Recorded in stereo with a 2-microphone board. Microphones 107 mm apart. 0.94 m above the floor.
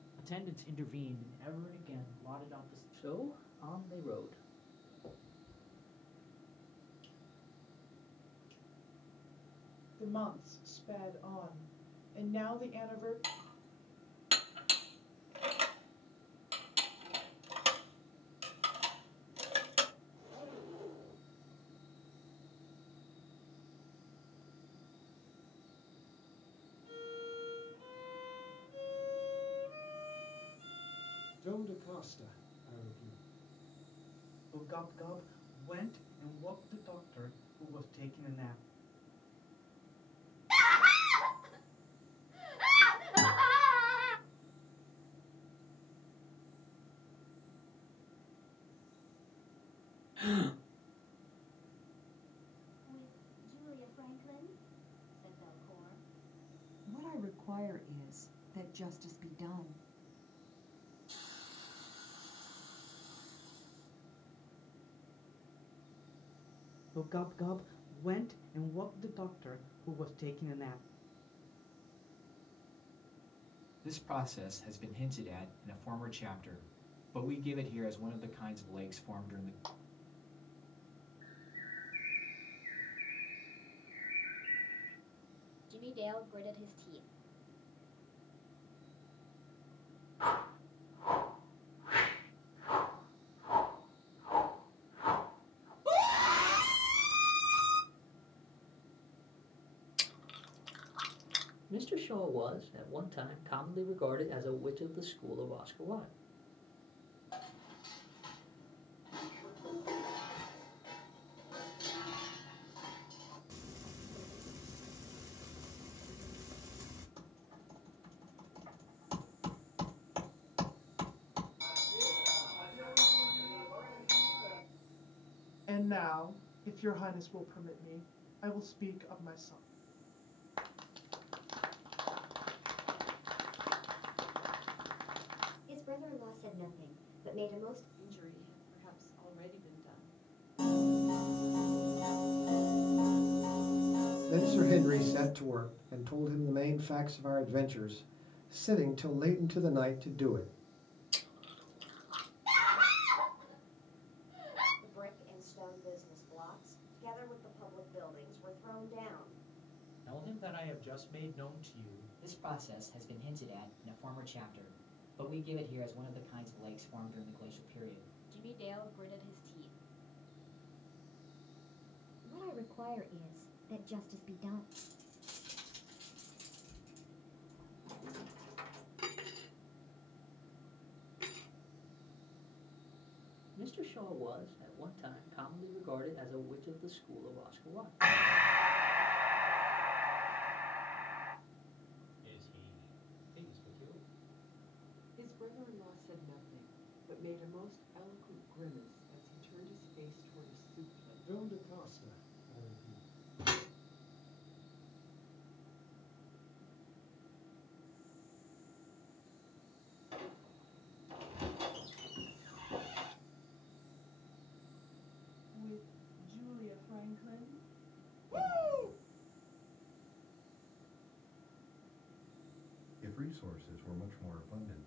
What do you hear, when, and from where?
0.2 s a man speaking: 40° left (ahead or behind), 0.7 m; by 2.8 s 55° right (ahead or behind), 1.6 m
2.9 s a man speaking: 30° left (ahead or behind), 1.2 m
5.0 s a finger snap: 50° left (ahead or behind), 1.8 m
10.0 s a woman speaking: 75° left (ahead or behind), 1.7 m
13.2 s dishes clattering: 75° right (ahead or behind), 0.6 m
20.2 s a zipper: 75° right (ahead or behind), 1.2 m
26.9 s a violin: 80° right, 3 m
31.4 s a man speaking: 65° left (ahead or behind), 1.4 m
34.5 s a man speaking: 40° left (ahead or behind), 1.8 m
40.5 s a scream: 5° right (ahead or behind), 0.5 m
43.2 s a guitar: 75° right (ahead or behind), 1.0 m
50.2 s a gasp: 60° right (ahead or behind), 1.6 m
52.9 s a woman speaking: 70° left (ahead or behind), 2.5 m
56.9 s a woman speaking: 30° right (ahead or behind), 0.9 m
61.1 s a hiss: 75° right (ahead or behind), 3 m
67.0 s a man speaking: 35° left (ahead or behind), 0.5 m
73.8 s a man speaking: 5° right (ahead or behind), 1.6 m
79.7 s a clap: 50° right (ahead or behind), 1.2 m
81.2 s a bird: 75° left (ahead or behind), 1.9 m
85.7 s a woman speaking: 50° right (ahead or behind), 0.8 m
90.2 s a whoosh: 55° left (ahead or behind), 1.0 m
95.8 s a scream: 45° right (ahead or behind), 1.9 m
100.0 s chewing: centre (ahead or behind), 0.9 m
101.7 s a man speaking: 60° right (ahead or behind), 1.0 m
107.3 s dishes clattering: 45° left (ahead or behind), 0.9 m
113.5 s frying: 35° right (ahead or behind), 1.2 m
117.2 s typing on a keyboard: 65° right (ahead or behind), 2.5 m
121.6 s a bell: 25° right (ahead or behind), 0.7 m
125.7 s a woman speaking: 40° left (ahead or behind), 1.0 m
130.6 s a clap: 50° right (ahead or behind), 0.5 m
135.7 s a woman speaking: 80° right, 3 m
138.0 s a woman speaking: 60° left (ahead or behind), 1.7 m
140.6 s a piano: 60° left (ahead or behind), 1.6 m
144.3 s a man speaking: 55° right (ahead or behind), 1.1 m
151.1 s chewing: 70° right (ahead or behind), 1.9 m
152.5 s a scream: 75° right (ahead or behind), 3 m
154.8 s a woman speaking: 75° left (ahead or behind), 1.5 m
160.1 s a man speaking: 65° left (ahead or behind), 1.5 m
162.2 s a man speaking: 75° right (ahead or behind), 2 m
168.3 s a woman speaking: 60° left (ahead or behind), 1.0 m
172.2 s a woman speaking: 30° right (ahead or behind), 0.7 m
174.7 s keys jangling: 70° right (ahead or behind), 2.5 m
179.0 s cutlery clinking: 50° right (ahead or behind), 1.1 m
183.6 s a man speaking: 65° right (ahead or behind), 1.0 m
188.0 s breathing: 20° right (ahead or behind), 0.6 m
192.2 s a man speaking: 65° right (ahead or behind), 3 m
195.2 s a woman speaking: 70° right (ahead or behind), 2.5 m
201.2 s a man speaking: 70° left (ahead or behind), 1.2 m
203.4 s dripping: 50° right (ahead or behind), 1.7 m
210.1 s a squeak: 75° right (ahead or behind), 1.2 m
215.5 s a woman speaking: 80° right, 3 m
218.3 s a shout: 45° right (ahead or behind), 1.0 m
223.0 s a man speaking: 25° right (ahead or behind), 1.5 m